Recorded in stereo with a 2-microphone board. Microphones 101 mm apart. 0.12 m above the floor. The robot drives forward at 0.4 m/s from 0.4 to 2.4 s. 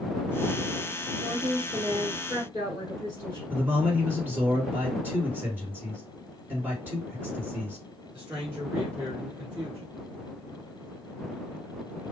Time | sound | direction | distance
1.2 | a woman speaking | 30° right (ahead or behind) | 1.5 m
3.5 | a man speaking | 20° right (ahead or behind) | 2 m
8.1 | a man speaking | 20° right (ahead or behind) | 1.2 m